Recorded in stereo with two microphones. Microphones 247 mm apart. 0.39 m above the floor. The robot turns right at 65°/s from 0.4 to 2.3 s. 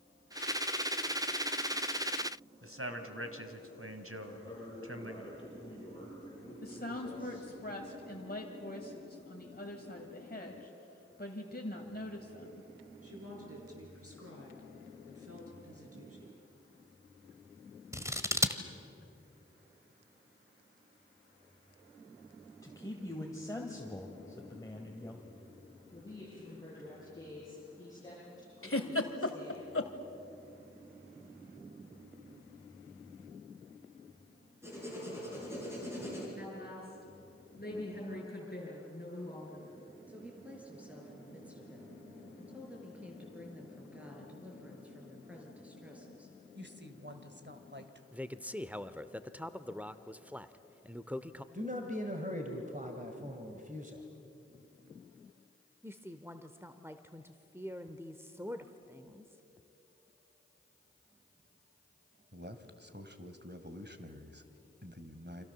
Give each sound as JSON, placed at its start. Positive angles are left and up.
{"t": 2.6, "sound": "a man speaking", "side_deg": -60, "distance_m": 2.0}
{"t": 4.2, "sound": "a man speaking", "side_deg": 20, "distance_m": 10.0}
{"t": 6.6, "sound": "a woman speaking", "side_deg": 40, "distance_m": 2.5}
{"t": 13.0, "sound": "a woman speaking", "side_deg": -70, "distance_m": 7.0}
{"t": 17.9, "sound": "scissors", "side_deg": -10, "distance_m": 1.2}
{"t": 22.6, "sound": "a man speaking", "side_deg": 15, "distance_m": 2.0}
{"t": 25.9, "sound": "a woman speaking", "side_deg": 15, "distance_m": 10.0}
{"t": 28.6, "sound": "a giggle", "side_deg": 60, "distance_m": 1.5}
{"t": 34.6, "sound": "writing", "side_deg": -10, "distance_m": 6.5}
{"t": 36.4, "sound": "a woman speaking", "side_deg": 40, "distance_m": 7.5}
{"t": 40.1, "sound": "a woman speaking", "side_deg": -5, "distance_m": 5.5}
{"t": 46.5, "sound": "a woman speaking", "side_deg": -45, "distance_m": 2.0}
{"t": 48.1, "sound": "a man speaking", "side_deg": -5, "distance_m": 0.8}
{"t": 51.5, "sound": "a man speaking", "side_deg": -30, "distance_m": 2.0}
{"t": 55.8, "sound": "a woman speaking", "side_deg": -10, "distance_m": 0.9}
{"t": 62.3, "sound": "a man speaking", "side_deg": -45, "distance_m": 1.8}